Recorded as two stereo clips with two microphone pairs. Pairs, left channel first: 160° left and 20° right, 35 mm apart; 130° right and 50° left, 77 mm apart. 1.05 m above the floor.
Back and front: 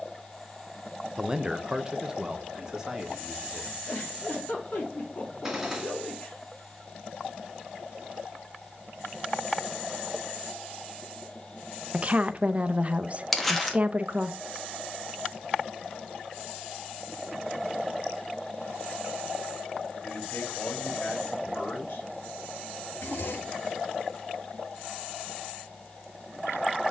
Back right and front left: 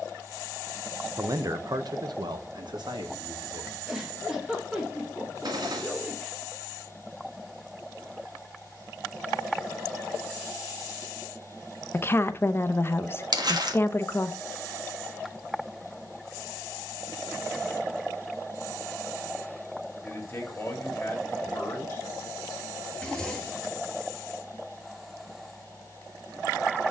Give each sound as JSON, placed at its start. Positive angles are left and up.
{"t": 1.2, "sound": "a man speaking", "azimuth_deg": 40, "distance_m": 0.6}
{"t": 3.9, "sound": "a giggle", "azimuth_deg": 125, "distance_m": 3.5}
{"t": 5.4, "sound": "a gunshot", "azimuth_deg": 65, "distance_m": 2.0}
{"t": 11.9, "sound": "a woman speaking", "azimuth_deg": -75, "distance_m": 0.6}
{"t": 13.3, "sound": "crumpling", "azimuth_deg": 75, "distance_m": 1.3}
{"t": 20.0, "sound": "a man speaking", "azimuth_deg": 170, "distance_m": 2.0}
{"t": 22.9, "sound": "a zipper", "azimuth_deg": 150, "distance_m": 1.1}